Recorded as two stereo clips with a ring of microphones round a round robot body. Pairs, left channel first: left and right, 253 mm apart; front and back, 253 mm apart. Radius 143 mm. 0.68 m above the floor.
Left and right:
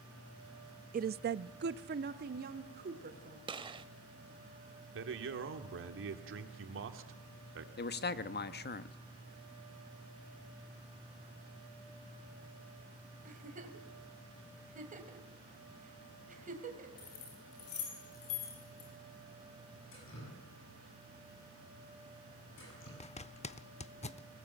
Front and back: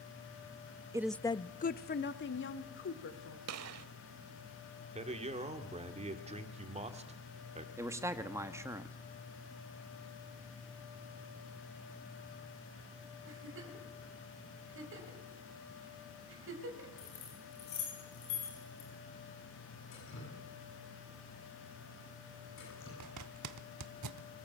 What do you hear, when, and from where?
0.9 s a woman speaking: 115° right, 0.5 m; by 3.4 s 30° right, 2 m
3.5 s a gunshot: 160° right, 1.0 m
4.9 s a man speaking: 120° right, 2.5 m
7.8 s a man speaking: 105° left, 1.0 m
13.2 s a giggle: 145° right, 3.5 m
17.0 s keys jangling: 55° left, 7 m
19.9 s dripping: 45° left, 8.5 m
23.0 s a zipper: 155° left, 0.8 m